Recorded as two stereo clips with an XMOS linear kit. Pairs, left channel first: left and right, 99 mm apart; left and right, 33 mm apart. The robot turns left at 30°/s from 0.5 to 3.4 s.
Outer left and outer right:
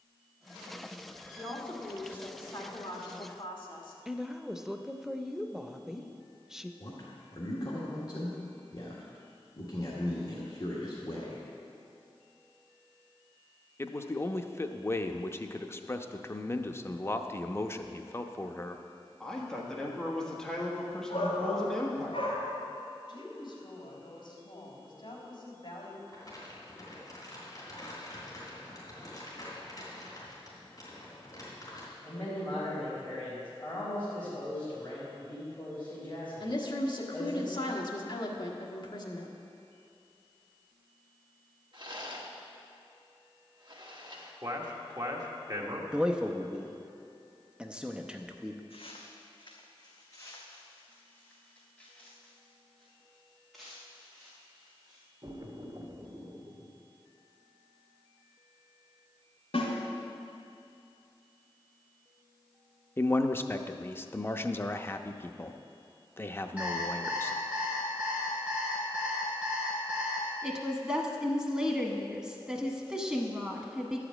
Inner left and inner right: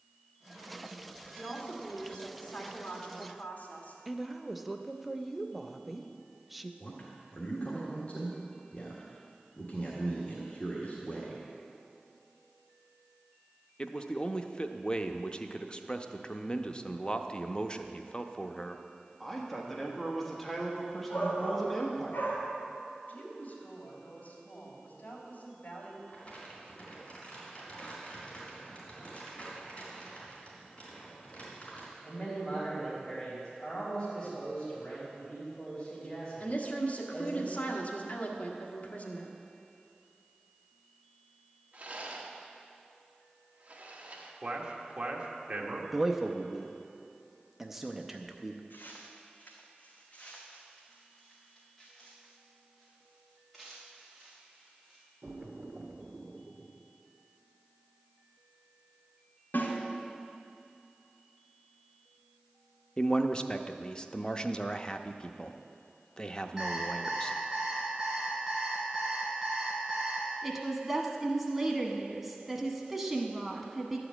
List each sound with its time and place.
1.4 s a woman speaking: straight behind, 1.7 m; by 4.0 s 120° left, 1.7 m
4.0 s a woman speaking: 5° right (ahead or behind), 0.6 m
6.8 s a man speaking: 45° left (ahead or behind), 1.6 m
13.8 s a man speaking: 25° left (ahead or behind), 0.5 m
19.2 s a man speaking: 5° left (ahead or behind), 1.4 m
21.1 s a shout: 70° left (ahead or behind), 3 m
23.1 s a woman speaking: 55° left (ahead or behind), 3 m
26.1 s crumpling: 35° left (ahead or behind), 4.5 m
32.0 s a man speaking: 20° left (ahead or behind), 3.5 m
36.4 s a woman speaking: 50° left (ahead or behind), 1.4 m
41.7 s a rattle: 45° right (ahead or behind), 1.2 m
44.4 s a man speaking: 40° right (ahead or behind), 1.2 m
45.9 s a man speaking: 10° right (ahead or behind), 0.6 m
48.7 s footsteps: 70° left (ahead or behind), 1.8 m; by 55.0 s 5° right (ahead or behind), 6 m
55.2 s a splash: 45° right (ahead or behind), 1.1 m
59.5 s a snare drum: 75° left (ahead or behind), 1.8 m
63.0 s a man speaking: 25° left (ahead or behind), 0.5 m
66.6 s an alarm clock: 15° right (ahead or behind), 3 m
70.4 s a woman speaking: 10° right (ahead or behind), 1.0 m